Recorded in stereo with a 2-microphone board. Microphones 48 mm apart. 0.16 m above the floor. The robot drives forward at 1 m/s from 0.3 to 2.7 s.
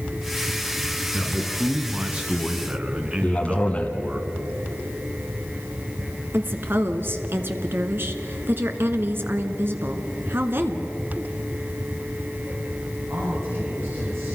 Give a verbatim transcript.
Ladrona. And suppose, answered the dervish, that your enemies are invisible. How then?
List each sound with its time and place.
1.1 s a man speaking: 25° right (ahead or behind), 1.8 m
3.2 s a man speaking: 25° left (ahead or behind), 1.3 m
6.3 s a woman speaking: 50° right (ahead or behind), 1.6 m
13.1 s a man speaking: 60° right (ahead or behind), 9 m